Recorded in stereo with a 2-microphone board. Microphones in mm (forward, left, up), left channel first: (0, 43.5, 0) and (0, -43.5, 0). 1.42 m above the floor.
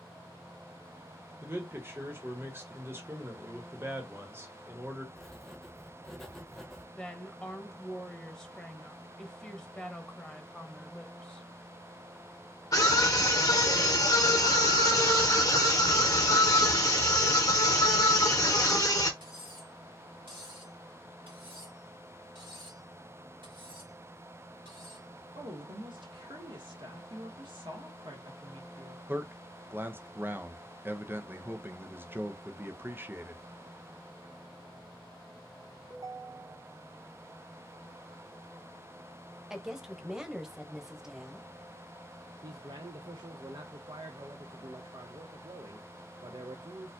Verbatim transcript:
The good pictures were mixed indiscriminately with the bad ones, in order... Then armed warriors sprang up, a fierce battle cry upon their lips. Oh, the most curious stuff you ever saw, cried Epimetheus. Clerk glanced round, evidently hoping that his joke would be appreciated. At Guestwick Manor, said Missus Dale. These grand officials were not required, however, to do much hard work of rowing, for their refused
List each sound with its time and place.
1.4 s a man speaking: 25° right (ahead or behind), 1.1 m
5.2 s writing: centre (ahead or behind), 0.7 m
7.0 s a woman speaking: 5° left (ahead or behind), 0.7 m
12.7 s a scream: 45° left (ahead or behind), 0.6 m
19.2 s cutlery clinking: 70° right (ahead or behind), 2 m
25.4 s a woman speaking: 65° right (ahead or behind), 1.4 m
29.1 s a man speaking: 25° right (ahead or behind), 0.5 m
35.9 s a ringtone: 45° right (ahead or behind), 0.7 m
39.5 s a woman speaking: 5° right (ahead or behind), 0.8 m
42.4 s a man speaking: 60° right (ahead or behind), 0.5 m